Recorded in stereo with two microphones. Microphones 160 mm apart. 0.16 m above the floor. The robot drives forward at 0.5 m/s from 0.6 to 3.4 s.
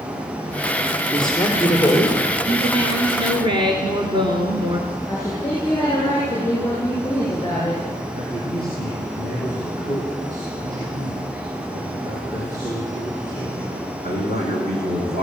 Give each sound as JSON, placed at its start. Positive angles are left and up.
{"t": 1.1, "sound": "a woman speaking", "side_deg": 5, "distance_m": 5.0}
{"t": 2.5, "sound": "a woman speaking", "side_deg": -30, "distance_m": 2.5}
{"t": 5.1, "sound": "a woman speaking", "side_deg": 15, "distance_m": 9.0}
{"t": 8.1, "sound": "a man speaking", "side_deg": -20, "distance_m": 5.5}
{"t": 14.0, "sound": "a man speaking", "side_deg": -45, "distance_m": 10.0}